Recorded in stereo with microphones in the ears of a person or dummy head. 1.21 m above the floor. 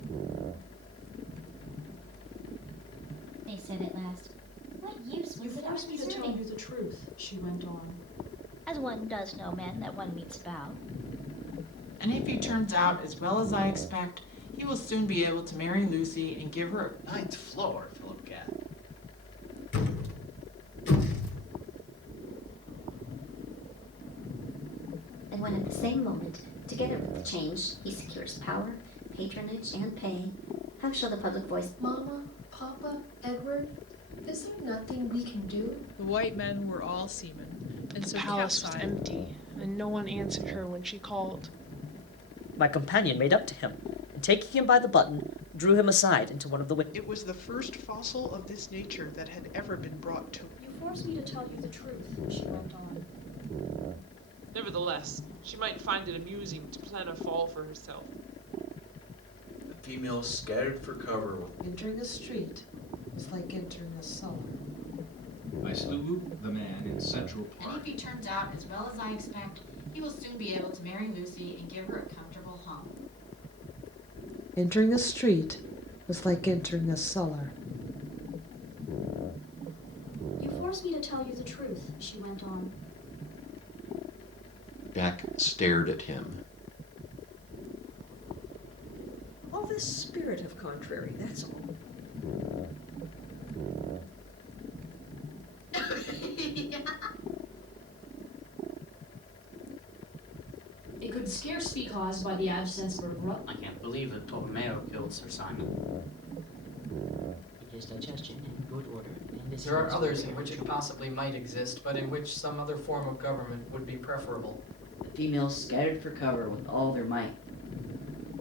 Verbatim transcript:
They said at last. What use was it? You forced me to tell you the truth, she went on. As one does know men that one meets about. And if he turns out as well as I expect, he will soon be able to marry Lucy and give her a ninth floor, Philip Cat. And when at the same moment, together with the change, he secures power, patronage, and pay, how shall the public voice, Mama, Papa, Edward, is there nothing we can do? The white men were all seamen, and so the palace was empty, and no one answered her when she called. My companion made up to him, and taking him by the button, drew him aside into one of the windows. It was the first fossil of this nature that had ever been brought to me. You forced me to tell you the truth, she went on. Nevertheless, she might find it amusing to plan a fall for herself. The female scattered for cover. Entering a street is like entering a cellar. I slew the man in Central Park. And if he turns out as well as I expect, he will soon be able to marry Lucy and give her a comfortable home. Entering a street was like entering a cellar. You forced me to tell you the truth, she went on. Jack stared at him. All this spirit of contrary, that's all. It could scarce be caused by the absence of a brother. I can't believe that Ptolemy killed Sir Simon. His digestion in good order. And there are others in which it possibly might exist, but in which some other form of government would be preferable. The females scattered for cover with all their might.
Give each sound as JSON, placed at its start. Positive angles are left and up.
{"t": 3.5, "sound": "a woman speaking", "side_deg": -25, "distance_m": 1.3}
{"t": 5.4, "sound": "a woman speaking", "side_deg": 55, "distance_m": 5.0}
{"t": 8.7, "sound": "a woman speaking", "side_deg": 0, "distance_m": 1.0}
{"t": 12.0, "sound": "a woman speaking", "side_deg": 50, "distance_m": 1.7}
{"t": 17.0, "sound": "a man speaking", "side_deg": 60, "distance_m": 2.5}
{"t": 19.7, "sound": "a thud", "side_deg": 50, "distance_m": 1.1}
{"t": 25.3, "sound": "a woman speaking", "side_deg": 65, "distance_m": 1.7}
{"t": 31.8, "sound": "a woman speaking", "side_deg": 80, "distance_m": 4.5}
{"t": 36.0, "sound": "a woman speaking", "side_deg": 60, "distance_m": 0.6}
{"t": 37.9, "sound": "a woman speaking", "side_deg": 0, "distance_m": 0.5}
{"t": 42.6, "sound": "a man speaking", "side_deg": 55, "distance_m": 0.7}
{"t": 46.9, "sound": "a woman speaking", "side_deg": 45, "distance_m": 1.0}
{"t": 50.6, "sound": "a woman speaking", "side_deg": 55, "distance_m": 3.0}
{"t": 54.5, "sound": "a woman speaking", "side_deg": -75, "distance_m": 1.0}
{"t": 59.7, "sound": "a man speaking", "side_deg": 80, "distance_m": 4.5}
{"t": 61.6, "sound": "a woman speaking", "side_deg": 90, "distance_m": 5.5}
{"t": 65.6, "sound": "a man speaking", "side_deg": 60, "distance_m": 5.5}
{"t": 67.6, "sound": "a woman speaking", "side_deg": 65, "distance_m": 5.5}
{"t": 74.6, "sound": "a woman speaking", "side_deg": 10, "distance_m": 0.6}
{"t": 80.4, "sound": "a woman speaking", "side_deg": 65, "distance_m": 6.0}
{"t": 85.0, "sound": "a man speaking", "side_deg": 35, "distance_m": 0.9}
{"t": 89.5, "sound": "a woman speaking", "side_deg": 60, "distance_m": 1.3}
{"t": 95.7, "sound": "laughter", "side_deg": 75, "distance_m": 5.5}
{"t": 101.0, "sound": "a woman speaking", "side_deg": 60, "distance_m": 3.0}
{"t": 103.5, "sound": "a man speaking", "side_deg": 80, "distance_m": 5.5}
{"t": 107.6, "sound": "a man speaking", "side_deg": -5, "distance_m": 1.4}
{"t": 109.6, "sound": "a man speaking", "side_deg": 85, "distance_m": 5.0}
{"t": 115.0, "sound": "a man speaking", "side_deg": 65, "distance_m": 1.3}